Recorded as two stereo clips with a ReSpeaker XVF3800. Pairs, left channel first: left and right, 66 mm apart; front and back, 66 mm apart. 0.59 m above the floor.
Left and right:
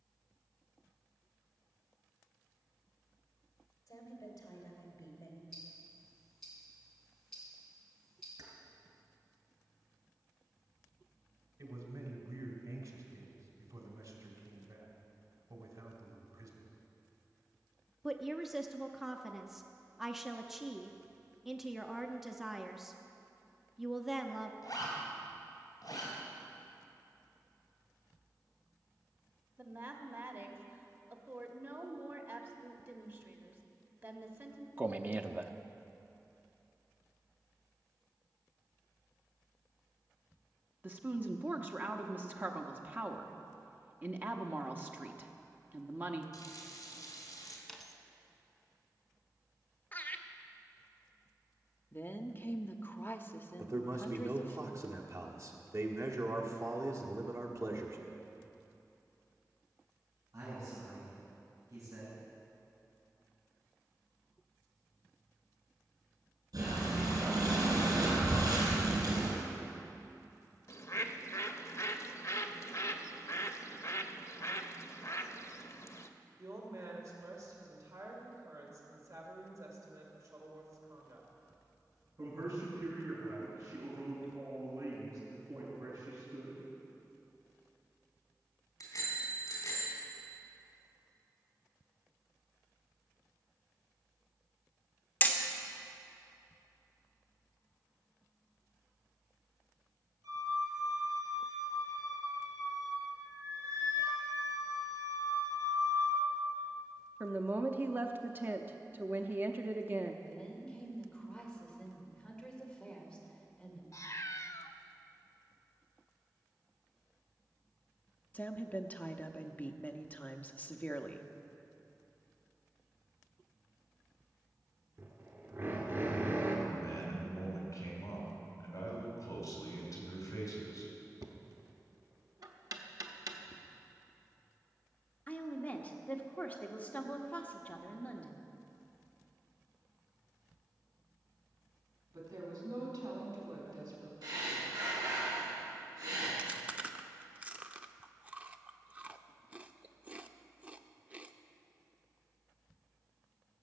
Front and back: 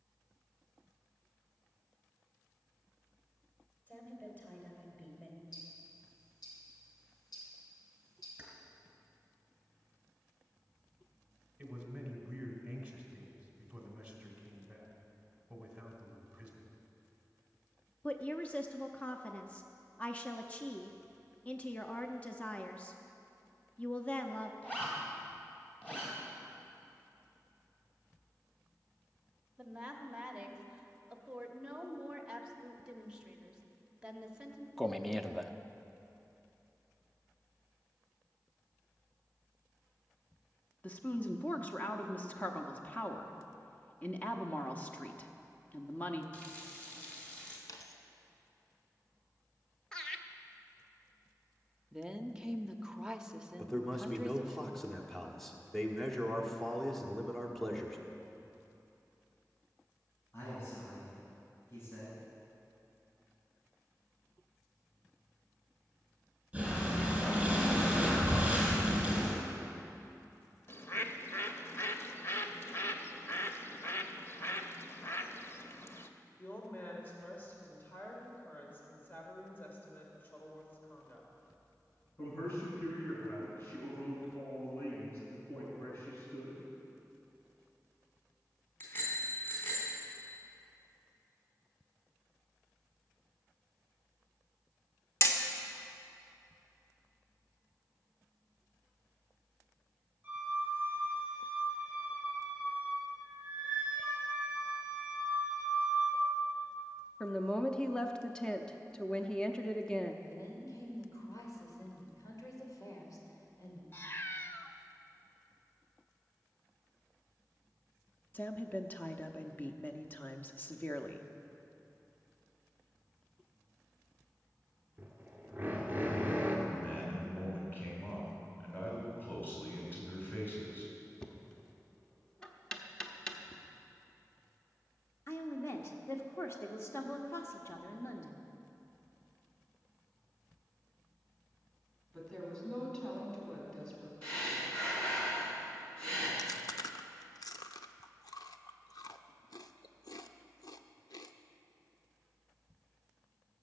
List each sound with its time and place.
3.9 s a woman speaking: 65° left, 2.5 m
5.5 s ticking: 5° left, 4.5 m
8.4 s keys jangling: 110° right, 2.5 m
11.6 s a man speaking: 105° right, 2.5 m
18.0 s a woman speaking: 15° right, 0.6 m
24.6 s a zipper: 65° left, 3.5 m
29.6 s a woman speaking: 115° right, 1.2 m
34.8 s a man speaking: 85° right, 0.6 m
40.8 s a woman speaking: 50° right, 1.0 m
46.3 s a running tap: 70° left, 2 m
47.7 s a dropped coin: straight ahead, 1.0 m
49.9 s laughter: 65° left, 0.9 m
51.9 s a woman speaking: 110° left, 0.7 m
53.6 s a man speaking: 85° right, 1.4 m
60.3 s a man speaking: 55° right, 5.5 m
66.5 s breathing: 110° right, 5 m
70.7 s a bird: 45° left, 0.7 m
76.4 s a woman speaking: 60° right, 2 m
82.2 s a man speaking: 55° right, 5.5 m
88.8 s a bicycle bell: 55° left, 3.5 m
95.2 s hammering: 35° left, 1.3 m
100.2 s a flute: 110° right, 4 m
107.2 s a woman speaking: 70° right, 0.7 m
110.2 s a woman speaking: 15° left, 2.5 m
113.9 s a cat meowing: 50° left, 0.5 m
118.3 s a woman speaking: 40° left, 0.7 m
125.0 s a drill: 125° right, 1.8 m
126.7 s a man speaking: 55° left, 4 m
131.2 s knocking: 75° right, 1.0 m
135.3 s a woman speaking: 30° left, 1.2 m
142.1 s a woman speaking: 80° right, 4 m
144.2 s breathing: 70° right, 5 m
146.4 s chewing: 20° right, 0.6 m